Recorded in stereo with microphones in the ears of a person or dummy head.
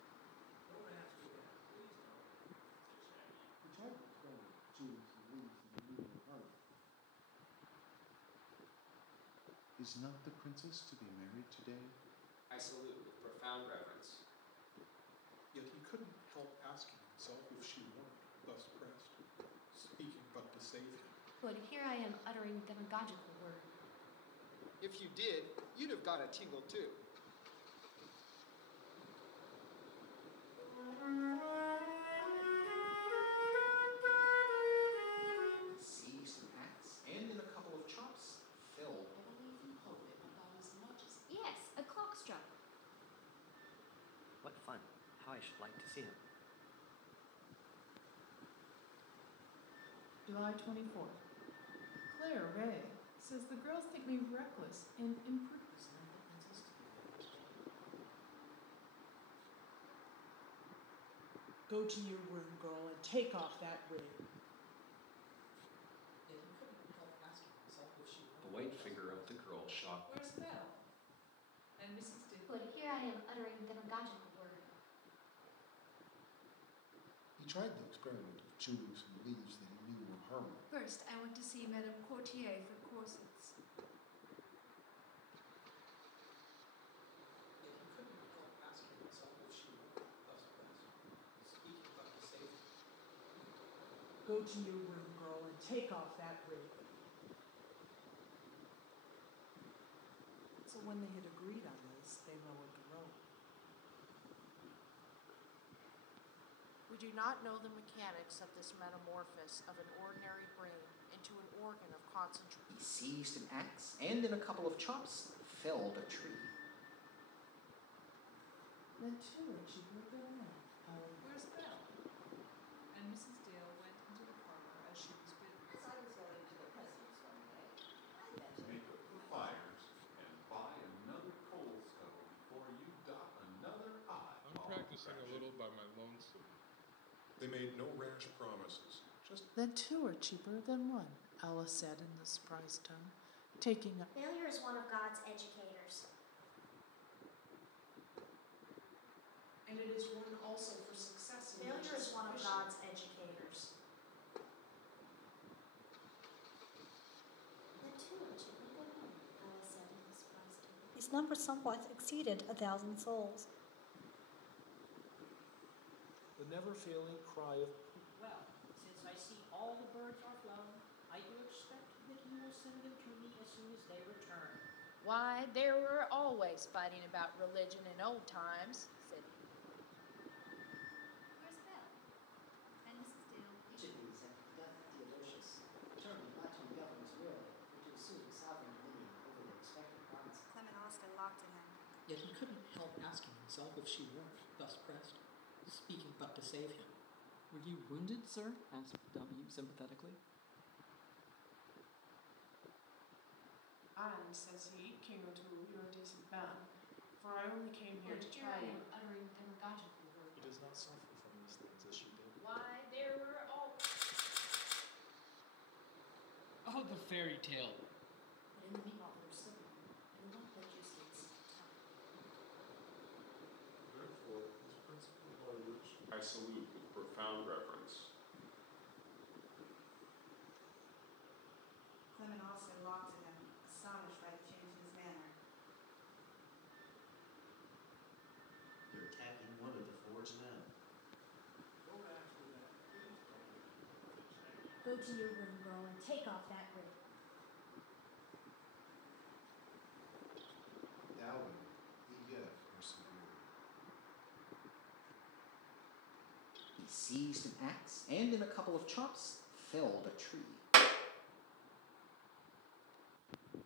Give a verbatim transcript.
Don't ask me that. Please don't. It's hard to spell James and Louis and Louis and Harvey. Is not the princess to be married today? I salute with profound reverence. Yet he couldn't help asking himself if she weren't thus pressed, speaking but to save him. But here I am uttering demagogical words. If you did, you'd have got a tingle too. Sieves and hats, and in a couple of chops, Phil. I believe you hope it about as much as... Yes, a clock struck. What fun. How I should like to see him. July twenty-fourth. Claire Ray says the girls think me reckless and imprudent. Go to your room, girl, and take off that ring. The white figure of the girl shot. Where's Belle? And Missus Dick? But here I am uttering demagogical words. He tried the experiment of chewing some leaves that he knew were harmful. First, I went to see Madame Courtier for corsets. Yet he couldn't help asking himself if she were thus pressed, speaking but to save him. Go to your room, girl, and take off that ring. So when they had agreed on this, they lowered the rope. We do not know the mechanics of this metamorphosis of an ordinary brain into an organ of concentration. He seized an axe, and in a couple of chops, felled a tree. That too, she broke it out. Where's Belle? And Missus Dale went into the parlor as she was bidden. As I was going to the president's one day, I met him. Make up the fires and buy another coal stove before you dot another I. I'm practicing a little by my lonesome. They made no rash promises. Just then two are cheaper than one, Alice said in a surprised tone, taking up. Failure is one of God's educators. And it is one also for success. Failure is one of God's educators. Then two are cheaper than one, Alice said in a surprised tone. His number somewhat exceeded a thousand souls. The never-failing cry of... Well, since I see all the birds are flown, I do expect that you will send them to me as soon as they return. Why, there were always fighting about religion in old times, said he. Where's Belle? And Missus Dale? Each of these have begun Theodosius, determined not to govern his will, but to assume sovereign dominion over the expected province. Clement Austin locked in him. Yet he couldn't help asking himself if she weren't thus pressed, speaking but to save him. Were you wounded, sir? Asked W sympathetically. Anne, says he, King O'Toole, you're a decent man, for I only came here to try you. Uttering demagogical words. He does not suffer from these things as she did. Why, there were all... Oh, the fairy tale. But in the meanwhile, they were slipping, and one picture states therefore, this principle by which I salute with profound reverence. Clement Austin looked at him, astonished by the change in his manner. You're attacking one of the forge now. Don't ask me that. Go to your room, girl, and take off that ring. Dowling, the yet persevere. He seized an axe, and in a couple of chops, felled a tree.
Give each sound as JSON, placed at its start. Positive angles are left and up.
{"t": 0.7, "sound": "a man speaking", "side_deg": 80, "distance_m": 4.0}
{"t": 3.6, "sound": "a man speaking", "side_deg": -40, "distance_m": 0.8}
{"t": 9.8, "sound": "a man speaking", "side_deg": 60, "distance_m": 0.6}
{"t": 12.5, "sound": "a man speaking", "side_deg": 75, "distance_m": 4.0}
{"t": 15.5, "sound": "a man speaking", "side_deg": 65, "distance_m": 1.7}
{"t": 21.4, "sound": "a woman speaking", "side_deg": 40, "distance_m": 1.1}
{"t": 24.8, "sound": "a woman speaking", "side_deg": 60, "distance_m": 0.9}
{"t": 30.6, "sound": "a flute", "side_deg": 50, "distance_m": 3.0}
{"t": 35.7, "sound": "a man speaking", "side_deg": 10, "distance_m": 2.5}
{"t": 39.1, "sound": "a woman speaking", "side_deg": 45, "distance_m": 2.5}
{"t": 41.3, "sound": "a woman speaking", "side_deg": 75, "distance_m": 0.7}
{"t": 44.4, "sound": "a man speaking", "side_deg": 10, "distance_m": 0.5}
{"t": 50.3, "sound": "a woman speaking", "side_deg": 40, "distance_m": 1.2}
{"t": 55.7, "sound": "a man speaking", "side_deg": 70, "distance_m": 5.5}
{"t": 61.7, "sound": "a woman speaking", "side_deg": -30, "distance_m": 0.6}
{"t": 66.3, "sound": "a man speaking", "side_deg": 85, "distance_m": 5.5}
{"t": 68.4, "sound": "a man speaking", "side_deg": -5, "distance_m": 1.4}
{"t": 70.1, "sound": "a woman speaking", "side_deg": 40, "distance_m": 4.0}
{"t": 72.5, "sound": "a woman speaking", "side_deg": 15, "distance_m": 2.5}
{"t": 77.4, "sound": "a man speaking", "side_deg": 65, "distance_m": 1.6}
{"t": 80.7, "sound": "a woman speaking", "side_deg": 75, "distance_m": 1.5}
{"t": 87.6, "sound": "a man speaking", "side_deg": 70, "distance_m": 5.0}
{"t": 94.3, "sound": "a woman speaking", "side_deg": 15, "distance_m": 0.9}
{"t": 100.7, "sound": "a woman speaking", "side_deg": 25, "distance_m": 0.9}
{"t": 106.9, "sound": "a woman speaking", "side_deg": 70, "distance_m": 0.6}
{"t": 112.7, "sound": "a man speaking", "side_deg": -15, "distance_m": 0.9}
{"t": 119.0, "sound": "a woman speaking", "side_deg": 40, "distance_m": 1.4}
{"t": 121.2, "sound": "a woman speaking", "side_deg": 50, "distance_m": 1.7}
{"t": 125.7, "sound": "a man speaking", "side_deg": -5, "distance_m": 2.0}
{"t": 128.6, "sound": "a man speaking", "side_deg": 85, "distance_m": 2.5}
{"t": 134.4, "sound": "a man speaking", "side_deg": -40, "distance_m": 0.5}
{"t": 137.4, "sound": "a man speaking", "side_deg": 65, "distance_m": 1.8}
{"t": 139.6, "sound": "a woman speaking", "side_deg": 80, "distance_m": 0.6}
{"t": 144.2, "sound": "a woman speaking", "side_deg": 70, "distance_m": 2.5}
{"t": 149.7, "sound": "a woman speaking", "side_deg": 60, "distance_m": 5.0}
{"t": 151.6, "sound": "a woman speaking", "side_deg": 60, "distance_m": 4.0}
{"t": 157.8, "sound": "a woman speaking", "side_deg": 75, "distance_m": 3.5}
{"t": 160.9, "sound": "a woman speaking", "side_deg": 15, "distance_m": 0.7}
{"t": 166.4, "sound": "a man speaking", "side_deg": 45, "distance_m": 0.7}
{"t": 168.2, "sound": "a man speaking", "side_deg": 40, "distance_m": 2.5}
{"t": 175.0, "sound": "a woman speaking", "side_deg": 85, "distance_m": 0.6}
{"t": 181.4, "sound": "a woman speaking", "side_deg": 50, "distance_m": 1.8}
{"t": 183.7, "sound": "a man speaking", "side_deg": 65, "distance_m": 3.5}
{"t": 190.5, "sound": "a woman speaking", "side_deg": 75, "distance_m": 1.1}
{"t": 192.1, "sound": "a man speaking", "side_deg": 55, "distance_m": 1.7}
{"t": 197.5, "sound": "a man speaking", "side_deg": 0, "distance_m": 0.5}
{"t": 204.0, "sound": "a woman speaking", "side_deg": 70, "distance_m": 2.5}
{"t": 208.0, "sound": "a woman speaking", "side_deg": 75, "distance_m": 4.5}
{"t": 210.4, "sound": "a man speaking", "side_deg": 75, "distance_m": 1.4}
{"t": 212.4, "sound": "a woman speaking", "side_deg": 65, "distance_m": 5.0}
{"t": 213.8, "sound": "a camera shutter", "side_deg": 60, "distance_m": 1.8}
{"t": 216.7, "sound": "a man speaking", "side_deg": 40, "distance_m": 1.0}
{"t": 218.6, "sound": "a woman speaking", "side_deg": 30, "distance_m": 2.0}
{"t": 223.9, "sound": "a man speaking", "side_deg": 75, "distance_m": 5.0}
{"t": 226.1, "sound": "a man speaking", "side_deg": -20, "distance_m": 1.3}
{"t": 232.1, "sound": "a woman speaking", "side_deg": 65, "distance_m": 2.5}
{"t": 238.9, "sound": "a man speaking", "side_deg": 75, "distance_m": 4.0}
{"t": 241.8, "sound": "a man speaking", "side_deg": 25, "distance_m": 2.5}
{"t": 244.8, "sound": "a woman speaking", "side_deg": 35, "distance_m": 0.8}
{"t": 251.2, "sound": "a man speaking", "side_deg": 90, "distance_m": 2.5}
{"t": 256.8, "sound": "a man speaking", "side_deg": 70, "distance_m": 0.7}
{"t": 260.7, "sound": "a clap", "side_deg": -65, "distance_m": 0.6}